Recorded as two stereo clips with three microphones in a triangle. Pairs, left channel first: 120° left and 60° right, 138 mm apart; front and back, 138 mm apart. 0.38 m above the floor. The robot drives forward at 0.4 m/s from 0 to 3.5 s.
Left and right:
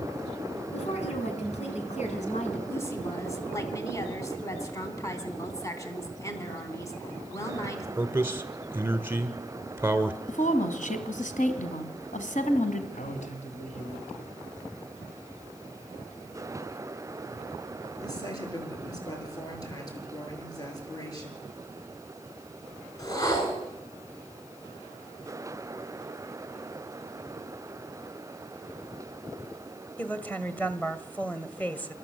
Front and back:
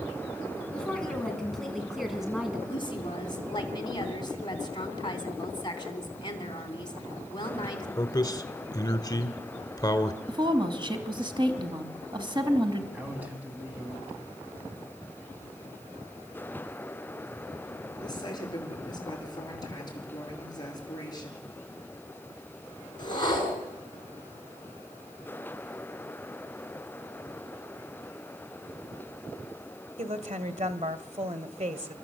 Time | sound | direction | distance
0.7 | a woman speaking | 85° left | 4.5 m
2.7 | a woman speaking | 50° left | 4 m
8.0 | a man speaking | 10° right | 1.5 m
10.3 | a woman speaking | 125° left | 2.5 m
12.9 | a man speaking | 105° left | 3 m
18.0 | a woman speaking | 60° left | 7.5 m
23.0 | a whoosh | 55° left | 4.5 m
30.0 | a woman speaking | 165° right | 1.5 m